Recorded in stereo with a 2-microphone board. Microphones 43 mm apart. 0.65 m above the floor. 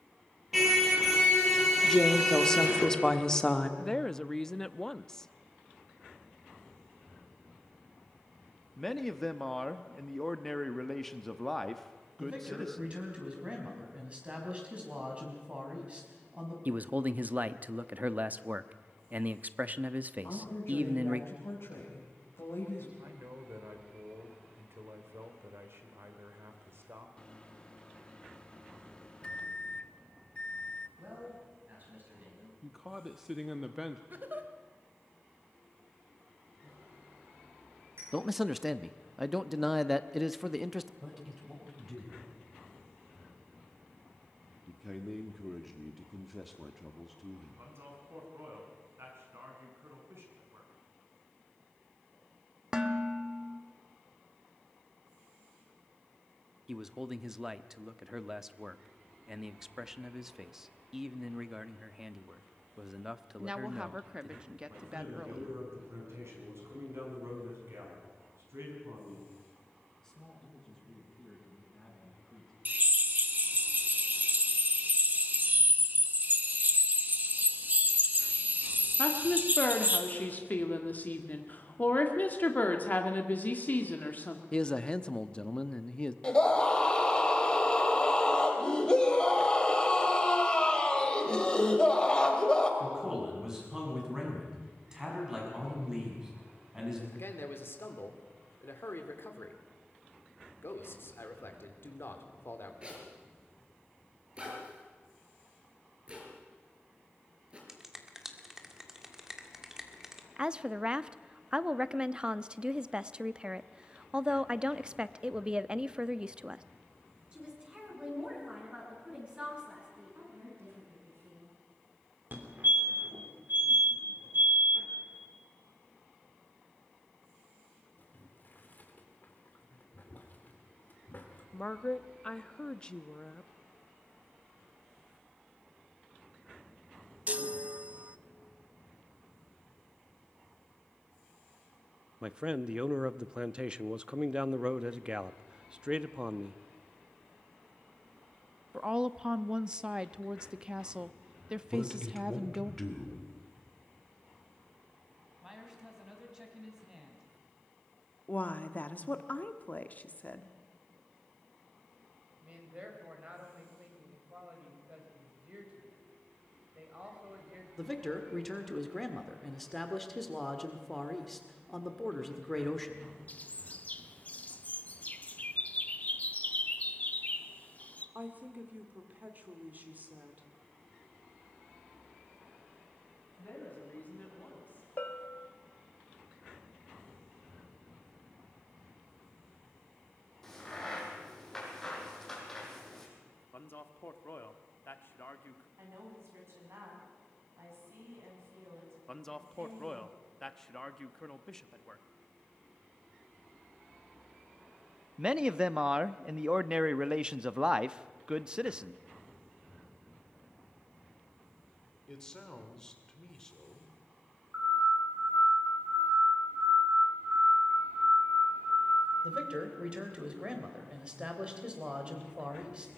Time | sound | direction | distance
0.5 | a car horn | centre (ahead or behind) | 7.5 m
1.8 | a woman speaking | 15° left (ahead or behind) | 1.3 m
3.8 | a woman speaking | 15° left (ahead or behind) | 0.5 m
8.8 | a man speaking | 5° left (ahead or behind) | 0.8 m
12.2 | a man speaking | 30° right (ahead or behind) | 4 m
16.6 | a man speaking | 40° right (ahead or behind) | 0.7 m
20.2 | a woman speaking | 75° left (ahead or behind) | 5 m
23.0 | a man speaking | 70° right (ahead or behind) | 2.5 m
27.2 | a microwave | 20° left (ahead or behind) | 0.9 m
31.0 | a man speaking | 45° right (ahead or behind) | 6 m
32.6 | a man speaking | 10° right (ahead or behind) | 0.8 m
34.1 | a giggle | 45° right (ahead or behind) | 1.4 m
36.6 | a bicycle bell | 70° right (ahead or behind) | 8.5 m
38.1 | a man speaking | 5° right (ahead or behind) | 0.6 m
41.0 | a man speaking | 5° right (ahead or behind) | 5 m
44.7 | a man speaking | centre (ahead or behind) | 1.1 m
47.6 | a man speaking | 70° right (ahead or behind) | 5.5 m
52.7 | dishes clattering | 20° right (ahead or behind) | 1.1 m
56.7 | a man speaking | 10° right (ahead or behind) | 0.8 m
63.4 | a woman speaking | 20° right (ahead or behind) | 0.8 m
64.7 | a man speaking | 80° right | 6 m
70.0 | a man speaking | 10° left (ahead or behind) | 5 m
72.7 | a drill | 45° right (ahead or behind) | 1.7 m
79.0 | a woman speaking | 40° left (ahead or behind) | 1.5 m
84.5 | a man speaking | 20° left (ahead or behind) | 0.9 m
86.2 | a scream | 20° left (ahead or behind) | 3 m
92.8 | a man speaking | 15° right (ahead or behind) | 6.5 m
97.1 | a man speaking | 60° left (ahead or behind) | 2 m
102.8 | a zipper | 25° right (ahead or behind) | 5 m
107.7 | a finger snap | 10° right (ahead or behind) | 1.8 m
110.4 | a woman speaking | 20° right (ahead or behind) | 0.5 m
117.3 | a woman speaking | 25° right (ahead or behind) | 6.5 m
120.2 | a woman speaking | 65° right (ahead or behind) | 5.5 m
122.3 | a fire alarm | 50° right (ahead or behind) | 3.5 m
128.0 | boiling | 45° left (ahead or behind) | 2.5 m
131.5 | a woman speaking | 20° left (ahead or behind) | 0.7 m
137.3 | a chime | 35° right (ahead or behind) | 0.6 m
142.2 | a man speaking | 20° right (ahead or behind) | 0.5 m
148.7 | a woman speaking | 20° right (ahead or behind) | 0.5 m
151.7 | a man speaking | 5° left (ahead or behind) | 2.5 m
155.4 | a man speaking | 15° right (ahead or behind) | 4 m
158.3 | a woman speaking | 40° left (ahead or behind) | 1.2 m
162.4 | a man speaking | 30° right (ahead or behind) | 4 m
167.8 | a man speaking | 5° left (ahead or behind) | 1.6 m
173.3 | a bird | 35° left (ahead or behind) | 1.1 m
178.2 | a woman speaking | 40° right (ahead or behind) | 2 m
183.4 | a woman speaking | 40° left (ahead or behind) | 5.5 m
185.0 | a bell | 50° left (ahead or behind) | 0.9 m
190.4 | a crack | 10° left (ahead or behind) | 5.5 m
193.5 | a man speaking | 55° left (ahead or behind) | 1.3 m
195.8 | a woman speaking | 80° right | 6.5 m
199.1 | a man speaking | 10° left (ahead or behind) | 0.9 m
205.2 | a man speaking | 20° right (ahead or behind) | 0.5 m
212.1 | a man speaking | 15° left (ahead or behind) | 2.5 m
214.5 | a siren | 60° right (ahead or behind) | 6.5 m
219.2 | a man speaking | 25° right (ahead or behind) | 3 m